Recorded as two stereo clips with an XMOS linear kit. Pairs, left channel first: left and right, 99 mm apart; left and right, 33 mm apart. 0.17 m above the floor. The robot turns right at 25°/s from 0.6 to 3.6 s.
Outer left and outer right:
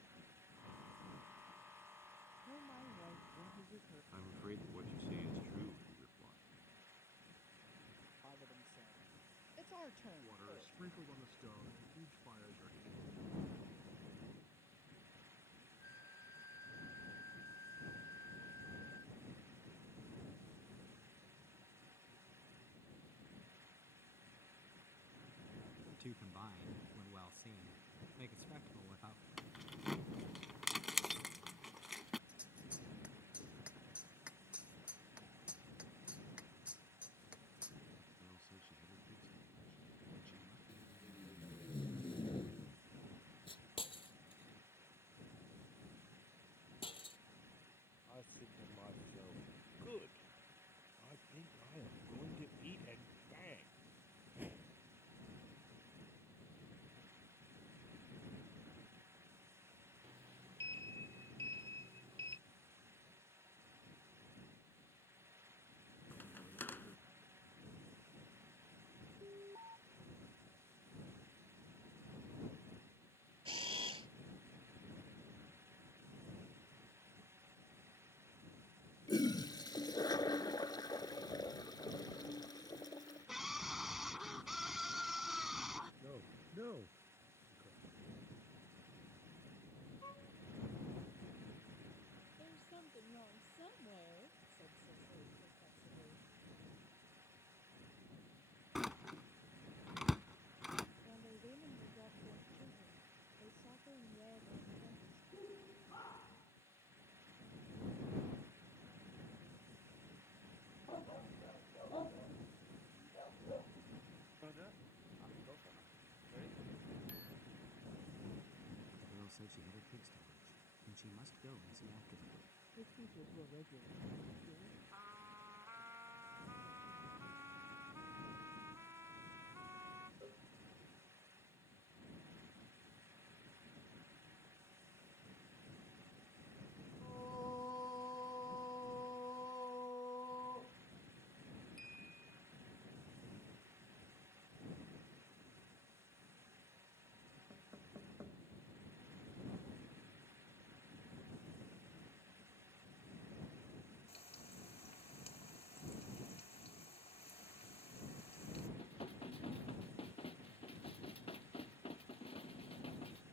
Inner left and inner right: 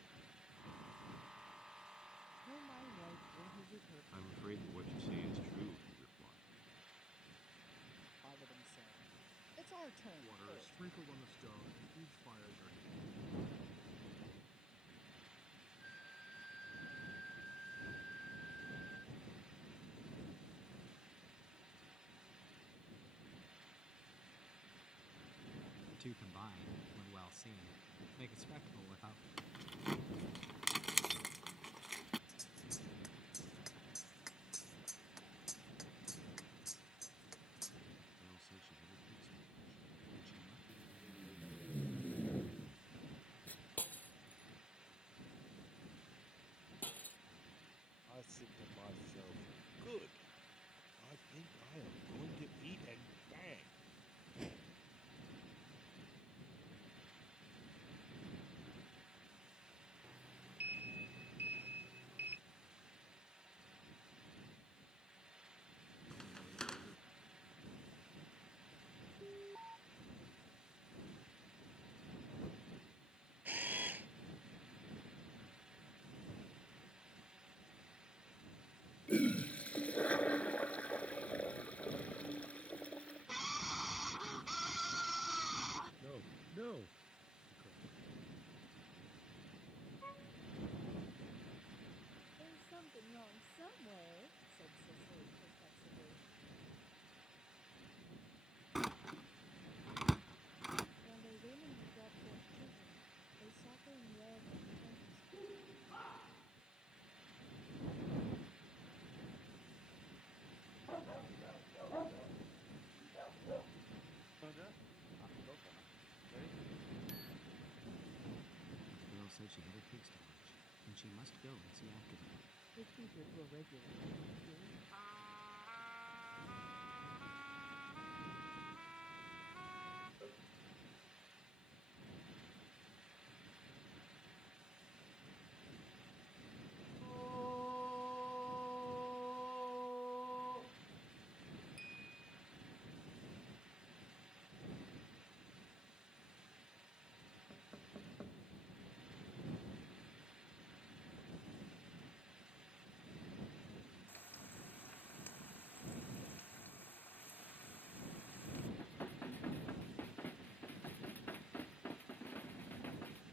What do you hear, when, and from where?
2.4 s a woman speaking: 30° left (ahead or behind); by 4.0 s 5° left (ahead or behind)
4.1 s a man speaking: 25° right (ahead or behind)
8.2 s a woman speaking: 10° left (ahead or behind)
10.2 s a man speaking: 10° right (ahead or behind)
15.8 s a flute: 30° left (ahead or behind)
25.9 s a man speaking: 20° right (ahead or behind)
29.4 s keys jangling: centre (ahead or behind)
32.3 s scissors: 10° right (ahead or behind)
38.0 s a man speaking: 15° left (ahead or behind)
40.7 s tape being pulled: 60° left (ahead or behind)
43.8 s breaking glass: 65° left (ahead or behind)
48.1 s a man speaking: 15° left (ahead or behind)
54.4 s a whoosh: 20° right (ahead or behind)
60.0 s a sliding door: 65° right (ahead or behind)
66.1 s a crack: 20° left (ahead or behind)
69.2 s an alarm: 70° right (ahead or behind)
73.5 s a camera shutter: 65° right (ahead or behind)
79.1 s a toilet flushing: 45° left (ahead or behind)
83.3 s a scream: 5° right (ahead or behind)
86.0 s a man speaking: 30° right (ahead or behind)
90.0 s a violin: 45° left (ahead or behind)
92.4 s a woman speaking: 75° left (ahead or behind)
98.8 s a door slam: centre (ahead or behind)
101.0 s a woman speaking: 10° left (ahead or behind)
105.3 s a shout: 40° left (ahead or behind)
110.9 s a dog barking: 60° left (ahead or behind)
114.4 s a bicycle bell: 15° right (ahead or behind)
118.9 s a man speaking: 30° right (ahead or behind)
122.8 s a woman speaking: 60° left (ahead or behind)
124.9 s a trumpet: 30° right (ahead or behind)
130.2 s a cowbell: 55° right (ahead or behind)
137.0 s singing: 40° left (ahead or behind)
141.8 s a clink: 5° left (ahead or behind)
147.5 s knocking: 25° right (ahead or behind)
154.1 s frying: 80° left
158.8 s dishes clattering: 70° left (ahead or behind)